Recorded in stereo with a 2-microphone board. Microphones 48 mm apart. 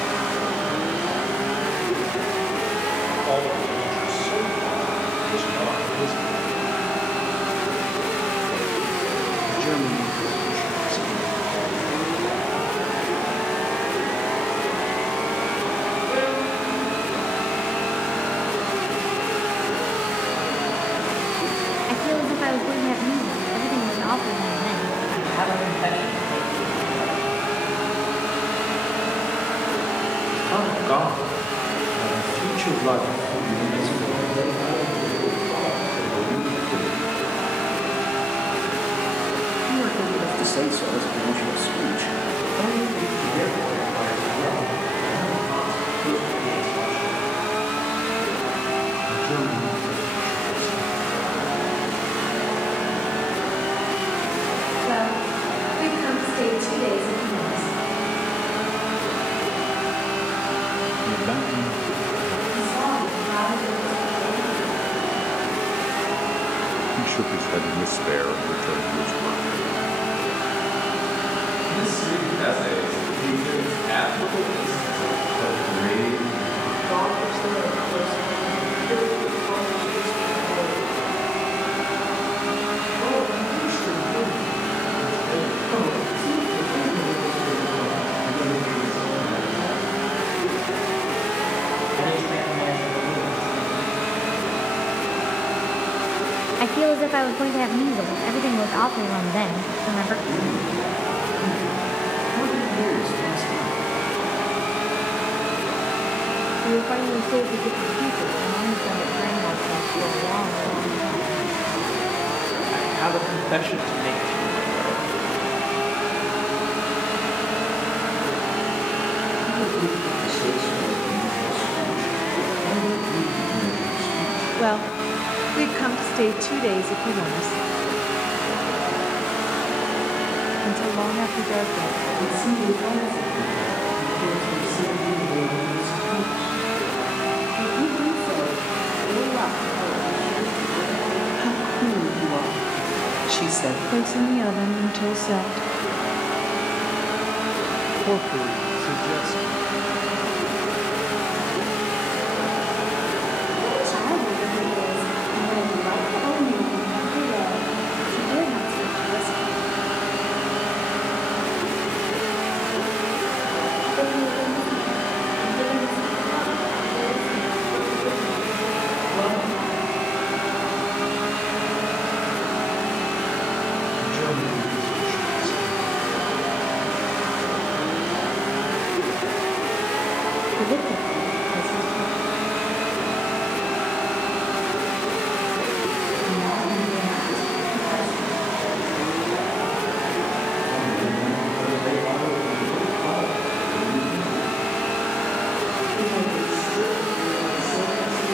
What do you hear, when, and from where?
3.3 s a man speaking: 10° right (ahead or behind), 4.5 m
9.4 s a man speaking: 25° left (ahead or behind), 1.3 m
16.1 s a violin: 35° right (ahead or behind), 5 m
21.9 s a woman speaking: 10° right (ahead or behind), 1.0 m
25.1 s a woman speaking: 45° left (ahead or behind), 6.5 m
30.3 s a man speaking: centre (ahead or behind), 3 m
33.2 s a man speaking: 50° right (ahead or behind), 3.5 m
39.7 s a man speaking: 65° right (ahead or behind), 1.5 m
43.2 s a man speaking: 85° right, 7 m
49.0 s a man speaking: 50° left (ahead or behind), 2.5 m
54.8 s a woman speaking: 45° right (ahead or behind), 4.5 m
61.0 s a man speaking: 10° right (ahead or behind), 1.0 m
62.5 s a woman speaking: 70° right (ahead or behind), 6 m
67.0 s a man speaking: 65° right (ahead or behind), 0.7 m
71.7 s a man speaking: 10° left (ahead or behind), 8 m
76.9 s a woman speaking: 5° right (ahead or behind), 3 m
83.0 s a man speaking: 70° right (ahead or behind), 8 m
85.7 s a man speaking: 80° right, 7 m
92.0 s a man speaking: 85° right, 7.5 m
96.6 s a woman speaking: 30° left (ahead or behind), 0.5 m
100.3 s a man speaking: 30° right (ahead or behind), 2 m
106.6 s a woman speaking: 25° left (ahead or behind), 0.8 m
112.7 s a woman speaking: 10° right (ahead or behind), 1.9 m
119.4 s a man speaking: 5° left (ahead or behind), 9.5 m
124.6 s a woman speaking: 20° left (ahead or behind), 0.6 m
130.7 s a woman speaking: 20° left (ahead or behind), 0.6 m
132.0 s a woman speaking: 50° right (ahead or behind), 2.5 m
137.6 s a woman speaking: 50° right (ahead or behind), 1.8 m
141.4 s a woman speaking: 15° left (ahead or behind), 1.2 m
143.9 s a woman speaking: 25° left (ahead or behind), 0.7 m
148.1 s a man speaking: 5° right (ahead or behind), 0.7 m
153.6 s a woman speaking: 70° right (ahead or behind), 2.5 m
158.1 s a woman speaking: 60° right (ahead or behind), 1.6 m
163.8 s a woman speaking: 40° right (ahead or behind), 3.5 m
169.1 s a woman speaking: 20° left (ahead or behind), 9.5 m
174.0 s a man speaking: 20° left (ahead or behind), 3 m
180.6 s a woman speaking: 40° right (ahead or behind), 1.1 m
186.2 s a woman speaking: 85° right, 6.5 m
190.7 s a man speaking: 60° right (ahead or behind), 6.5 m
195.9 s a woman speaking: 70° right (ahead or behind), 3.5 m